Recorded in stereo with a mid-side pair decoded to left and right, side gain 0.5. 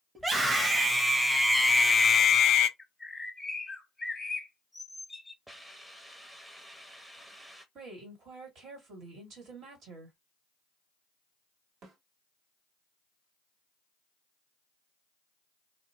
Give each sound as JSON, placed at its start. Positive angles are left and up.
{"t": 0.1, "sound": "a scream", "azimuth_deg": -25, "distance_m": 1.3}
{"t": 2.8, "sound": "a bird", "azimuth_deg": 10, "distance_m": 0.7}
{"t": 5.5, "sound": "a hiss", "azimuth_deg": -10, "distance_m": 0.8}
{"t": 7.8, "sound": "a woman speaking", "azimuth_deg": -65, "distance_m": 1.8}
{"t": 11.8, "sound": "a snare drum", "azimuth_deg": -65, "distance_m": 1.4}